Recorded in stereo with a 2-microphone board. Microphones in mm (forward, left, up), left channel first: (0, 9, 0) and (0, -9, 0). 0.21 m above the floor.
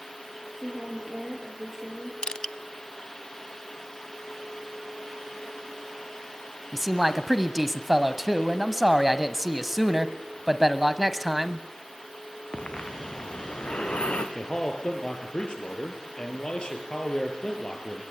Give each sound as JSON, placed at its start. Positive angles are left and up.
{"t": 0.5, "sound": "a woman speaking", "side_deg": -10, "distance_m": 4.0}
{"t": 2.2, "sound": "crushing", "side_deg": 40, "distance_m": 0.6}
{"t": 6.7, "sound": "a man speaking", "side_deg": -10, "distance_m": 1.1}
{"t": 12.5, "sound": "breathing", "side_deg": 70, "distance_m": 3.0}
{"t": 14.3, "sound": "a man speaking", "side_deg": 45, "distance_m": 5.0}